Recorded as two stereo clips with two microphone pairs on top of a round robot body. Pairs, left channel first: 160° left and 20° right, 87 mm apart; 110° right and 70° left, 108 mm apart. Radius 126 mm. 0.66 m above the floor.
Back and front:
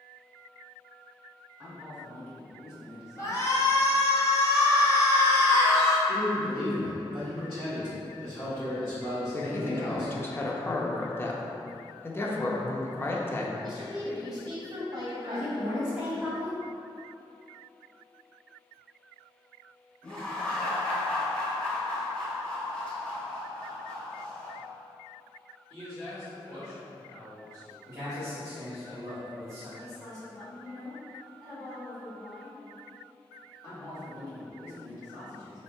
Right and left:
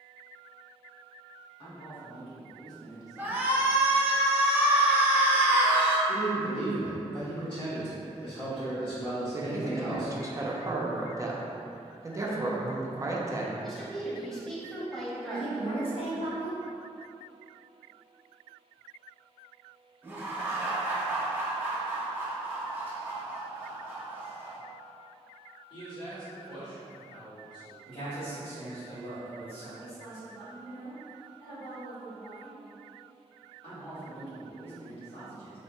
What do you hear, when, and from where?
1.6 s a man speaking: 125° right, 1.9 m; by 3.7 s 170° left, 1.3 m
3.2 s a shout: 135° left, 1.0 m
6.1 s a man speaking: 145° right, 2.0 m
9.3 s a man speaking: 115° left, 0.6 m
13.6 s a woman speaking: 25° right, 0.8 m
15.3 s a woman speaking: 105° right, 1.3 m
20.0 s laughter: 110° left, 1.1 m
25.7 s a man speaking: 150° right, 2.0 m
27.9 s a man speaking: 110° right, 1.5 m
29.8 s a woman speaking: 165° right, 1.8 m
33.6 s a man speaking: 135° right, 1.7 m